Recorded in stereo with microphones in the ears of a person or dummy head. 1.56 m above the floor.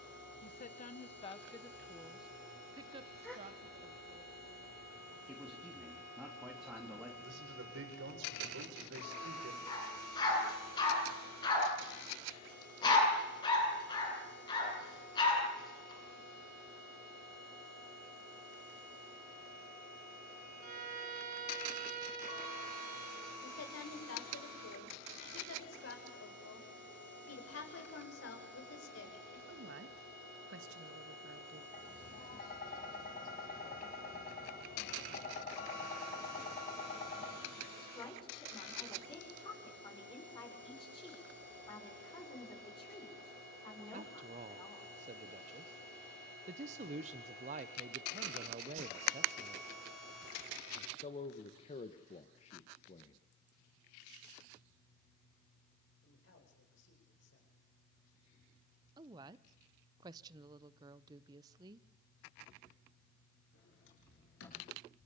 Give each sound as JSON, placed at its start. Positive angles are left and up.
{"t": 0.4, "sound": "a woman speaking", "side_deg": 45, "distance_m": 1.5}
{"t": 3.2, "sound": "a gasp", "side_deg": 5, "distance_m": 3.5}
{"t": 5.3, "sound": "a man speaking", "side_deg": -5, "distance_m": 3.5}
{"t": 7.2, "sound": "a man speaking", "side_deg": -75, "distance_m": 5.0}
{"t": 9.7, "sound": "a dog barking", "side_deg": 25, "distance_m": 9.5}
{"t": 20.6, "sound": "a violin", "side_deg": -55, "distance_m": 3.5}
{"t": 23.4, "sound": "a woman speaking", "side_deg": 70, "distance_m": 5.5}
{"t": 29.5, "sound": "a woman speaking", "side_deg": -80, "distance_m": 2.5}
{"t": 31.7, "sound": "tapping", "side_deg": 50, "distance_m": 6.5}
{"t": 37.8, "sound": "a woman speaking", "side_deg": 20, "distance_m": 6.0}
{"t": 43.9, "sound": "a man speaking", "side_deg": -50, "distance_m": 0.9}
{"t": 48.7, "sound": "a whoosh", "side_deg": -35, "distance_m": 1.0}
{"t": 50.7, "sound": "a man speaking", "side_deg": 40, "distance_m": 1.7}
{"t": 56.0, "sound": "a man speaking", "side_deg": 70, "distance_m": 8.0}
{"t": 59.0, "sound": "a woman speaking", "side_deg": -30, "distance_m": 0.9}
{"t": 63.5, "sound": "a sliding door", "side_deg": 80, "distance_m": 7.0}